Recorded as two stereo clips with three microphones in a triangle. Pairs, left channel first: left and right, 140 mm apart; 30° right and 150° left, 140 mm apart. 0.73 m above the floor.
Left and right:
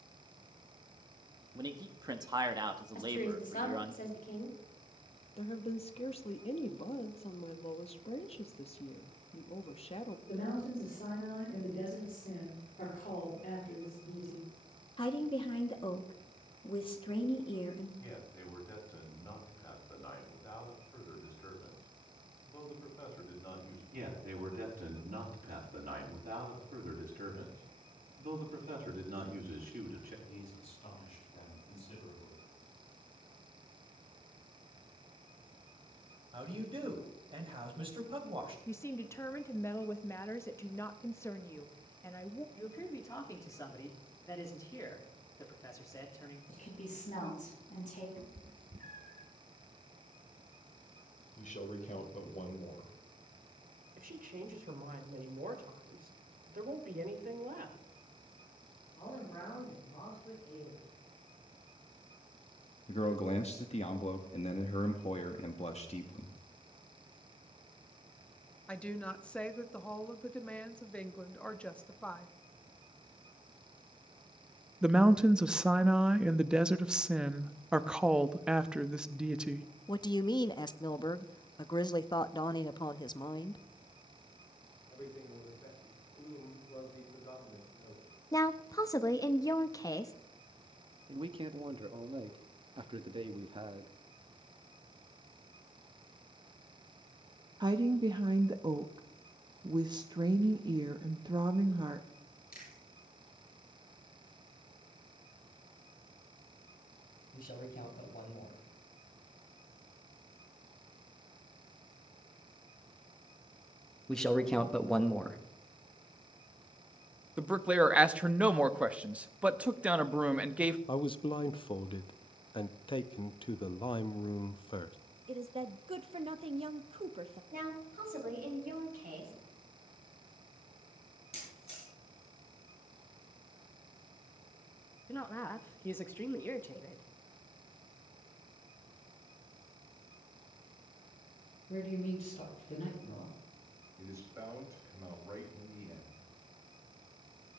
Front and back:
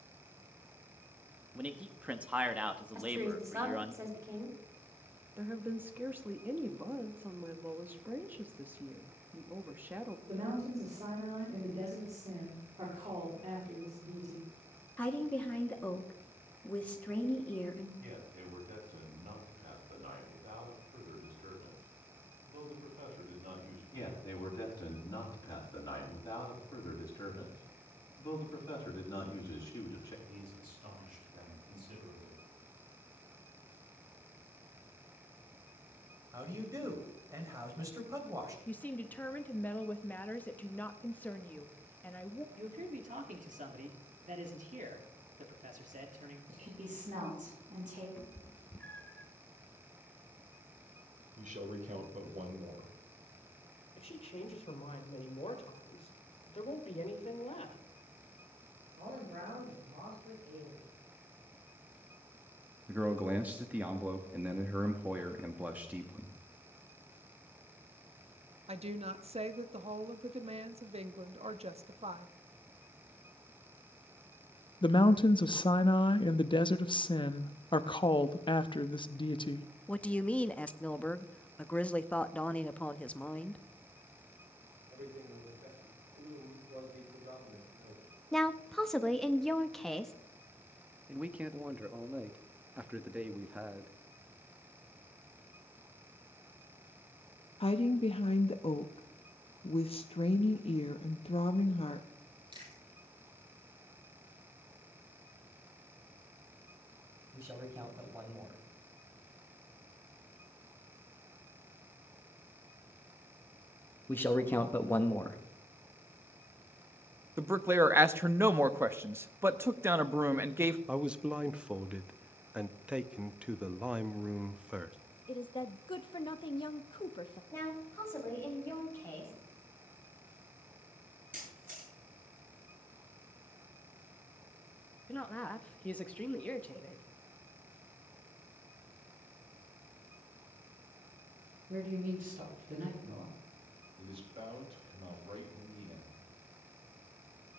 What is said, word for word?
When you keep prints hired out as a As true as laborer the for year sun, on says the king. There have been scarcely any buds on my lowest branches this year. The overshadowed The mountains of Sinai and the desert of Sin are called after this deity. Hiding behind the oak, with straining ear and Yet they were destined not to pass the night without further disturbance. Though the professor did not use Yet they were destined not to pass the night without further disturbance. Though the professor did not use his shoe to check. He's astonished them considerably. How do you do? And how's Mister Pugwash? You seem determined to meddle with matters that do not concern you, and I will- You appear to be talking to somebody that isn't here, the professor said, turning- It could be smelt and taken. You shall recount but one more. If she changes her mind many more times, there won't be anything left. Fallen brown and lost with age. The girl glanced at the envelope and then at her employer and blushed deeply. I do not say that the whole of the demands of England are justified. The mountains of Sinai and the desert of Sin are called after this deity. What do you mean? Asked Milburgh, a grisly thought dawning upon his mind. Everything was affected. Gloom was the predominant motive. Now, possibly in your case. And we can't wander all night after the day we've had. Hiding behind the oak, with straining ear and throbbing heart. We shall recount but one more. We shall recount but one more. The bricklayer asked her no more questions, but took down a broom and gave... I was blindfolded and taken to the lime room first. It is that good-for-nothing young Cooper thing. Now, possibly in your case. Do not laugh. He is extremely irritated. Where do you mean to start tonight, Noah? It is bound to come out right in the end.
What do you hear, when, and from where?
1.6 s a man speaking: 135° right, 1.1 m
3.0 s a woman speaking: 80° left, 2.5 m
5.4 s a woman speaking: 80° left, 0.9 m
10.3 s a woman speaking: 110° left, 7 m
15.0 s a woman speaking: 45° left, 1.3 m
18.0 s a man speaking: 160° left, 5 m
23.9 s a man speaking: 95° right, 5 m
30.2 s a man speaking: 135° left, 6.5 m
36.3 s a man speaking: 140° right, 3 m
38.7 s a woman speaking: 35° left, 0.9 m
42.5 s a man speaking: 155° left, 1.9 m
46.5 s a woman speaking: 120° left, 6.5 m
48.2 s a cat meowing: 105° right, 1.4 m
51.4 s a man speaking: 120° left, 2.5 m
54.0 s a woman speaking: 75° right, 2.5 m
59.0 s a man speaking: 150° left, 8.5 m
62.9 s a man speaking: 75° left, 1.0 m
68.7 s a woman speaking: 170° left, 0.8 m
74.8 s a woman speaking: 10° right, 0.6 m
79.9 s a woman speaking: 45° left, 0.5 m
84.9 s a man speaking: 155° left, 8.5 m
88.3 s a woman speaking: 55° left, 0.5 m
91.1 s a man speaking: 130° right, 0.8 m
97.6 s a woman speaking: 45° right, 0.6 m
102.5 s chewing: 95° left, 6.5 m
107.3 s a man speaking: 80° left, 3 m
114.1 s a man speaking: 10° left, 0.8 m
117.4 s a man speaking: 155° right, 0.6 m
120.9 s a man speaking: 75° left, 0.5 m
125.3 s a woman speaking: 70° right, 0.6 m
127.5 s a woman speaking: 105° right, 3.5 m
131.3 s a camera shutter: 135° left, 7.5 m
135.1 s a woman speaking: 35° left, 0.8 m
141.7 s a man speaking: 130° left, 8.5 m
144.0 s a man speaking: 160° right, 5 m